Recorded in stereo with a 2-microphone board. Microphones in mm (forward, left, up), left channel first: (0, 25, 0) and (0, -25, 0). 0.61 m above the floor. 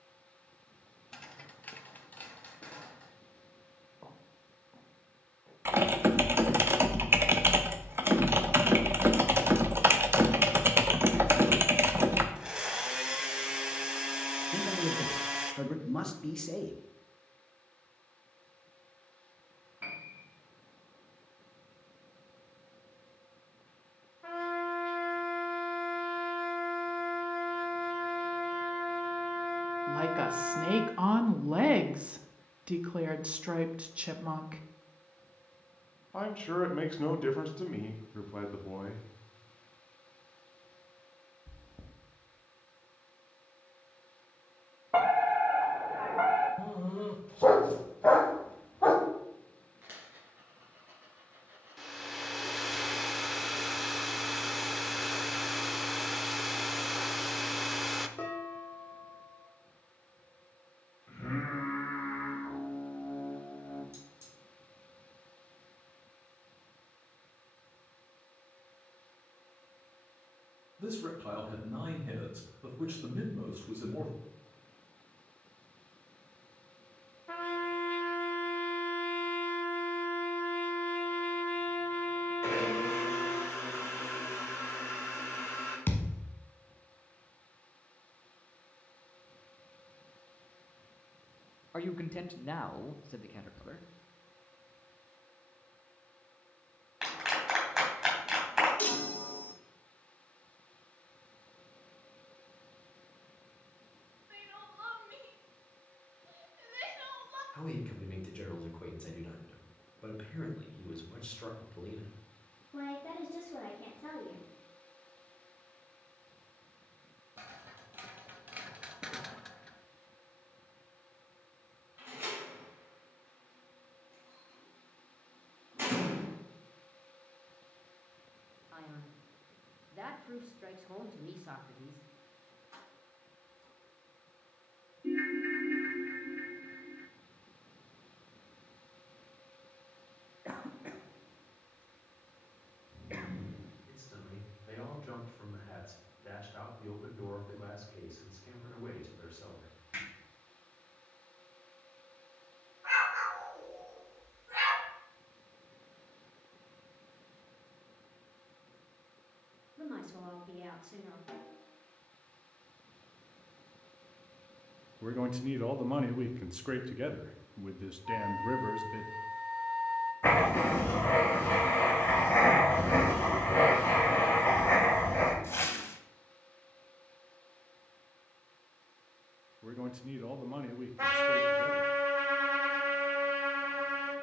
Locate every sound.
1.1 s footsteps: 10° left (ahead or behind), 0.9 m; by 3.1 s 25° left (ahead or behind), 2 m
4.0 s footsteps: 30° right (ahead or behind), 1.9 m; by 5.5 s 10° left (ahead or behind), 2 m
5.7 s typing on a keyboard: 50° right (ahead or behind), 0.6 m
12.3 s a blender: 15° right (ahead or behind), 1.0 m
14.5 s a man speaking: 15° left (ahead or behind), 0.8 m
19.8 s a piano: 40° right (ahead or behind), 1.6 m
24.2 s a trumpet: 20° left (ahead or behind), 1.5 m
29.9 s a woman speaking: 25° right (ahead or behind), 0.6 m
36.1 s a man speaking: 20° left (ahead or behind), 0.9 m
41.5 s chewing: 20° right (ahead or behind), 0.7 m
44.9 s a fire alarm: 45° right (ahead or behind), 2 m
46.6 s a dog barking: 30° left (ahead or behind), 0.8 m
49.8 s a dropped coin: 45° right (ahead or behind), 3 m
51.8 s a hair dryer: centre (ahead or behind), 0.5 m
58.2 s dishes clattering: 40° left (ahead or behind), 1.2 m
61.1 s singing: 75° left (ahead or behind), 2.5 m
63.9 s cutlery clinking: 60° right (ahead or behind), 3 m
70.8 s a man speaking: 45° right (ahead or behind), 4 m
77.3 s a trumpet: 30° left (ahead or behind), 0.8 m
82.4 s a blender: 65° left (ahead or behind), 3.5 m
85.9 s a thud: 45° left (ahead or behind), 0.9 m
91.7 s a man speaking: 30° left (ahead or behind), 0.6 m
97.0 s a clap: 10° right (ahead or behind), 3 m
98.8 s a chime: 35° left (ahead or behind), 0.6 m
104.3 s crying: 40° right (ahead or behind), 1.3 m
107.5 s a man speaking: 20° left (ahead or behind), 1.6 m
112.7 s a woman speaking: 45° left (ahead or behind), 1.7 m
117.4 s footsteps: 50° right (ahead or behind), 1.5 m; by 119.8 s 25° left (ahead or behind), 0.6 m
122.0 s a door slam: 50° right (ahead or behind), 2.5 m
128.7 s a man speaking: 25° right (ahead or behind), 1.0 m
132.7 s keys jangling: 85° right, 4 m
135.0 s a ringtone: 40° right (ahead or behind), 0.5 m
140.4 s a cough: 30° right (ahead or behind), 0.8 m
143.9 s a man speaking: 40° left (ahead or behind), 2.5 m
149.9 s hammering: 40° right (ahead or behind), 3.5 m
152.8 s an explosion: 75° right (ahead or behind), 3 m
159.8 s a woman speaking: 20° right (ahead or behind), 1.5 m
161.3 s a snare drum: 15° left (ahead or behind), 1.1 m
165.0 s a man speaking: 15° right (ahead or behind), 0.6 m
168.1 s a flute: 20° right (ahead or behind), 0.8 m
170.2 s writing: 50° left (ahead or behind), 2 m
175.4 s a whoosh: 55° left (ahead or behind), 0.7 m
179.6 s a man speaking: 20° right (ahead or behind), 0.6 m
181.0 s a trumpet: 70° right (ahead or behind), 4 m